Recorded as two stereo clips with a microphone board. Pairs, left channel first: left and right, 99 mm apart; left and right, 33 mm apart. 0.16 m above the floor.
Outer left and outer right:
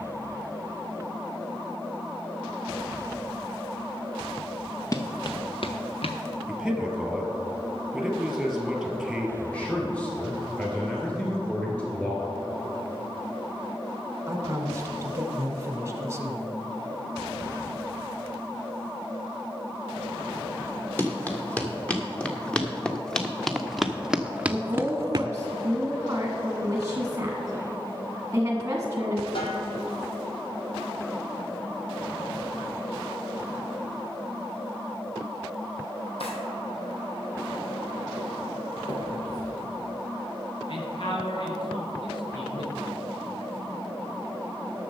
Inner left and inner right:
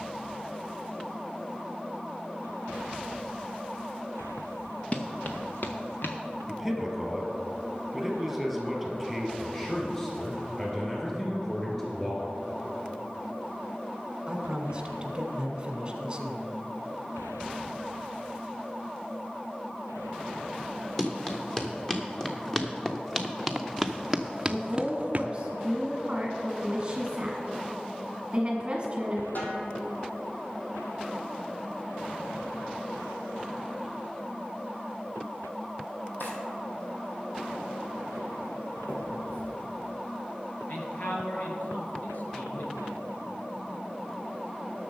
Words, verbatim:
Pinnacle, but it was as what Kate assured us, sir. I've done everything according to law. I promised to get them finished this evening. The old horse grew apart over which she sat. They had dressed her in a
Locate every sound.
4.9 s running footsteps: 35° left (ahead or behind), 1.1 m; by 6.2 s 80° left, 1.4 m
6.5 s a man speaking: centre (ahead or behind), 2.5 m
9.4 s a man speaking: 10° left (ahead or behind), 3 m
14.3 s a man speaking: 30° right (ahead or behind), 1.2 m
21.0 s running footsteps: 15° left (ahead or behind), 2.5 m; by 25.3 s 45° right (ahead or behind), 0.5 m
24.5 s a woman speaking: 30° right (ahead or behind), 1.7 m
29.4 s a snare drum: 60° left (ahead or behind), 3 m
36.2 s a drawer: 70° left (ahead or behind), 2 m
38.9 s a finger snap: 45° left (ahead or behind), 3.5 m
40.7 s a man speaking: 55° left (ahead or behind), 2.5 m